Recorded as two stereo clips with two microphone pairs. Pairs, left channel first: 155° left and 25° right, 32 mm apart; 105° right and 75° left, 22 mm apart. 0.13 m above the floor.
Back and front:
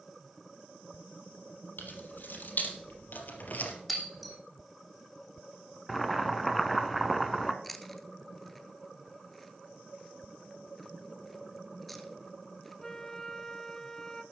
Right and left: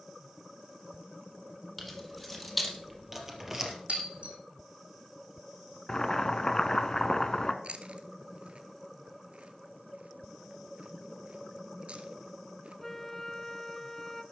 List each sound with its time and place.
1.8 s keys jangling: 160° left, 3.5 m; by 3.8 s 135° left, 2.5 m
3.9 s breaking glass: 65° left, 4 m
5.9 s boiling: 115° right, 1.1 m
7.6 s chewing: 70° left, 1.0 m
12.8 s a flute: 150° right, 0.7 m